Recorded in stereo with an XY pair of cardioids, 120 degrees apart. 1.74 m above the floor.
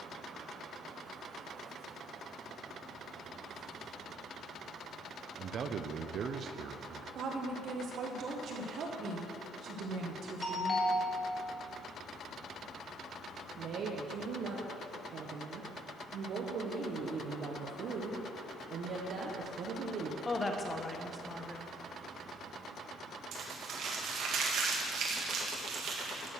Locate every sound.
5.4 s a man speaking: 50° right, 0.7 m
7.2 s a woman speaking: 55° right, 1.8 m
10.4 s a doorbell: 10° left, 2 m
13.6 s a woman speaking: 60° right, 1.3 m
20.2 s a woman speaking: 20° left, 1.4 m
23.3 s crumpling: 70° right, 1.9 m